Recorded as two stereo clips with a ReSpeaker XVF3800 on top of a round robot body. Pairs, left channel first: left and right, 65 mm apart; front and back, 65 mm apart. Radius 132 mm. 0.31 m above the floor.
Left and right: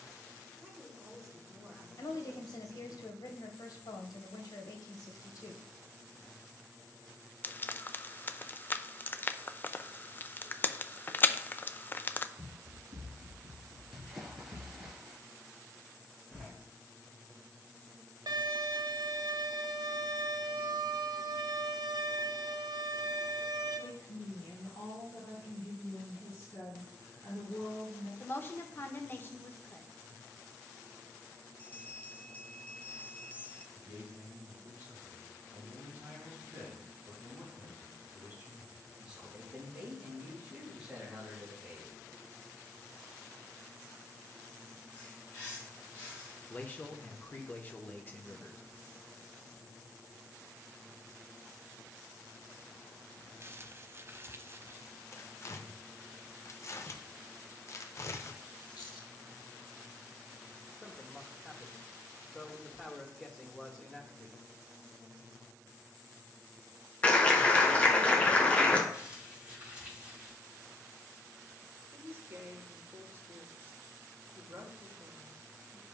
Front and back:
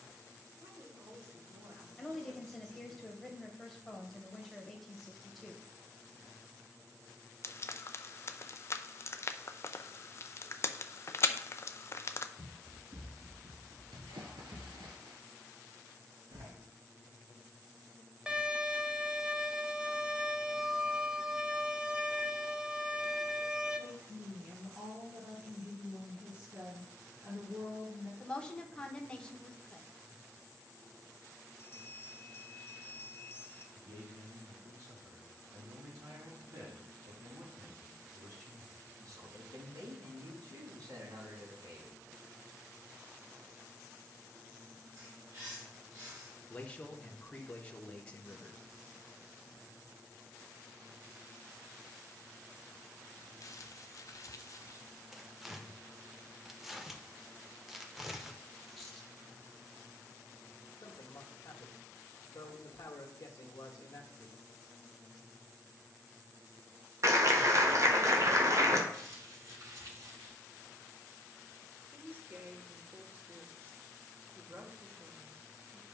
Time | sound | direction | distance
0.6 | a woman speaking | straight behind | 2.5 m
2.0 | a woman speaking | 85° left | 1.9 m
7.4 | frying | 35° left | 0.6 m
12.4 | running footsteps | 145° right | 3 m
13.9 | a splash | straight behind | 1.3 m
16.3 | a door slam | 175° right | 3.5 m
18.3 | a violin | 100° right | 0.8 m
23.8 | a woman speaking | 110° left | 3.5 m
28.2 | a woman speaking | 65° left | 1.2 m
31.6 | a bell | 30° left | 1.0 m
33.8 | a man speaking | 160° right | 3.5 m
39.0 | a man speaking | 165° right | 3.5 m
45.0 | a bird | 145° left | 4.5 m
46.5 | a man speaking | 55° left | 1.1 m
53.4 | crumpling | 35° right | 0.7 m
55.1 | tearing paper | 95° left | 1.0 m
58.6 | a dropped coin | 90° left | 1.8 m
60.8 | a man speaking | 10° left | 1.3 m
67.0 | a clap | 155° left | 1.4 m
68.9 | crumpling | 160° right | 4 m
71.9 | a woman speaking | 135° right | 1.8 m